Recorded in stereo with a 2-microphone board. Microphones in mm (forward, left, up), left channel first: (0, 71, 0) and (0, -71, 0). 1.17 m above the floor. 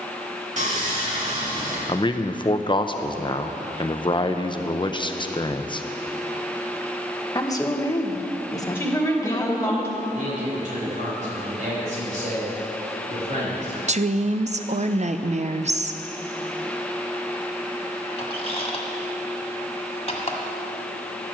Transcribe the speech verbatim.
I'm reading the four Gospels now, and the varieties of religious experience. I'm still reading. Is that you read the Dreams or nightmares?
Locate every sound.
0.6 s sawing: 55° right (ahead or behind), 3 m
1.9 s a man speaking: 30° left (ahead or behind), 0.6 m
7.3 s a woman speaking: 25° left (ahead or behind), 1.0 m
8.8 s a woman speaking: 15° left (ahead or behind), 2.5 m
10.1 s a man speaking: 55° right (ahead or behind), 4 m
13.9 s a woman speaking: 50° right (ahead or behind), 0.5 m
18.2 s a squeak: 45° left (ahead or behind), 1.5 m